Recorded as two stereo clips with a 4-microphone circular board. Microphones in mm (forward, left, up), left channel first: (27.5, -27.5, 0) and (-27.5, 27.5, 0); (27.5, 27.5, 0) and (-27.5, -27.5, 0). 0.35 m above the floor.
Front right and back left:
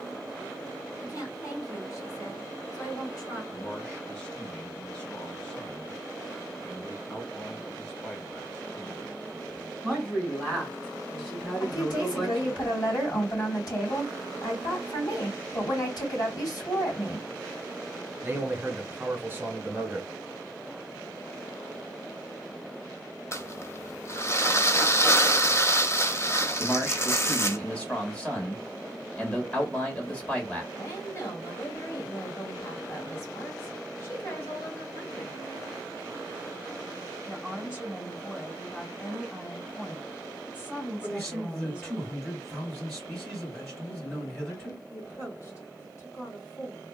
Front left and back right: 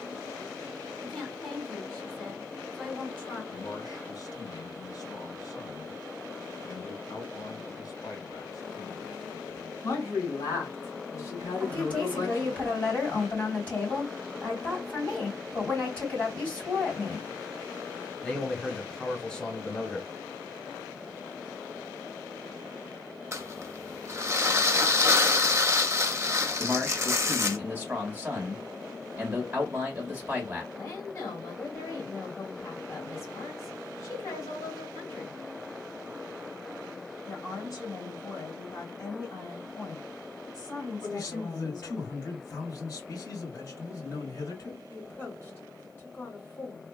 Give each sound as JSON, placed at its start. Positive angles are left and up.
{"t": 1.0, "sound": "a woman speaking", "azimuth_deg": -30, "distance_m": 1.6}
{"t": 3.5, "sound": "a man speaking", "azimuth_deg": 25, "distance_m": 1.7}
{"t": 9.8, "sound": "a man speaking", "azimuth_deg": 25, "distance_m": 1.7}
{"t": 11.6, "sound": "a woman speaking", "azimuth_deg": -25, "distance_m": 2.0}
{"t": 18.2, "sound": "a man speaking", "azimuth_deg": 115, "distance_m": 0.9}
{"t": 23.3, "sound": "crumpling", "azimuth_deg": -90, "distance_m": 0.5}
{"t": 26.6, "sound": "a man speaking", "azimuth_deg": -100, "distance_m": 1.2}
{"t": 30.7, "sound": "a woman speaking", "azimuth_deg": 0, "distance_m": 1.9}
{"t": 37.3, "sound": "a woman speaking", "azimuth_deg": 10, "distance_m": 1.9}
{"t": 41.0, "sound": "a man speaking", "azimuth_deg": 5, "distance_m": 2.5}
{"t": 44.9, "sound": "a woman speaking", "azimuth_deg": -10, "distance_m": 1.6}